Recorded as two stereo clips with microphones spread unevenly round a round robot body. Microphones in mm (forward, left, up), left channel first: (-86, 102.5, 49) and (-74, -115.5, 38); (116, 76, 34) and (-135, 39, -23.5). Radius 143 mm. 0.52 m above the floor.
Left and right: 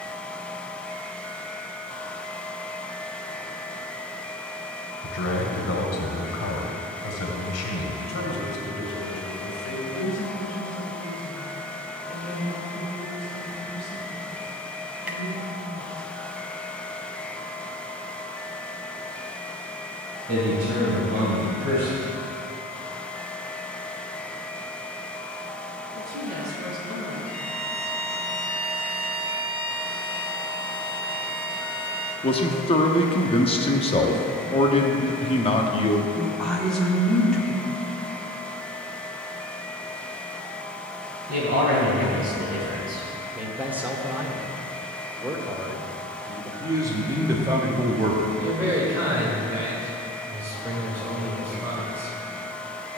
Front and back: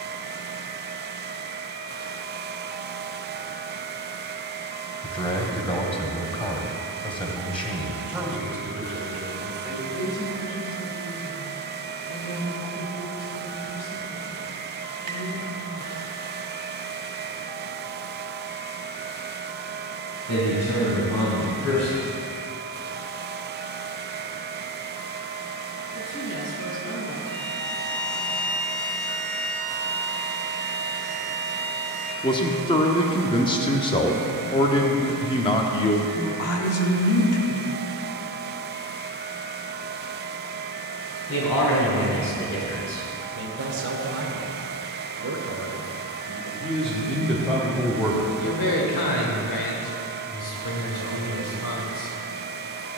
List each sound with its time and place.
5.0 s a man speaking: 85° left, 2.5 m
8.0 s a man speaking: 110° left, 3 m
9.9 s a woman speaking: 5° left, 3.5 m
15.1 s tapping: 170° right, 1.3 m
20.3 s a man speaking: 30° right, 3 m
25.9 s a woman speaking: 35° right, 4 m
27.3 s a violin: 100° left, 1.3 m
32.2 s a man speaking: 85° left, 1.1 m
36.1 s a woman speaking: 5° left, 1.4 m
41.3 s a man speaking: 25° right, 3.5 m
43.4 s a man speaking: 165° right, 1.8 m
46.6 s a man speaking: 110° right, 1.3 m
48.4 s a man speaking: 5° right, 2 m